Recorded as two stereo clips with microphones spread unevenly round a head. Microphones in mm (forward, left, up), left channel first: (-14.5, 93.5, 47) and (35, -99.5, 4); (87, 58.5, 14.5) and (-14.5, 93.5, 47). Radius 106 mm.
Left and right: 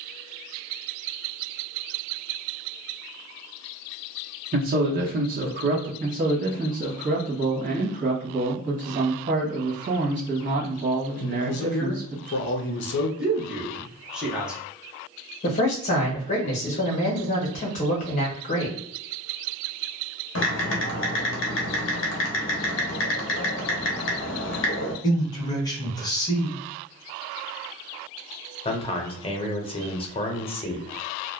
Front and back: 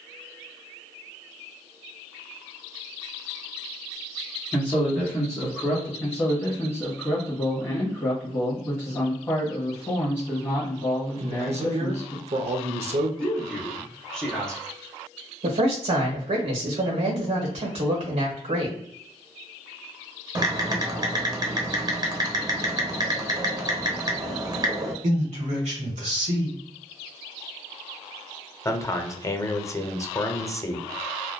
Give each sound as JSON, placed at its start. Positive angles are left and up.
{"t": 4.5, "sound": "a man speaking", "azimuth_deg": -95, "distance_m": 0.8}
{"t": 6.0, "sound": "a man speaking", "azimuth_deg": -70, "distance_m": 1.4}
{"t": 11.2, "sound": "a man speaking", "azimuth_deg": 135, "distance_m": 0.6}
{"t": 13.2, "sound": "a man speaking", "azimuth_deg": -30, "distance_m": 0.9}
{"t": 15.4, "sound": "a man speaking", "azimuth_deg": 155, "distance_m": 1.1}
{"t": 20.4, "sound": "typing on a keyboard", "azimuth_deg": 120, "distance_m": 0.7}
{"t": 25.0, "sound": "a man speaking", "azimuth_deg": 180, "distance_m": 1.1}
{"t": 28.6, "sound": "a man speaking", "azimuth_deg": 35, "distance_m": 0.7}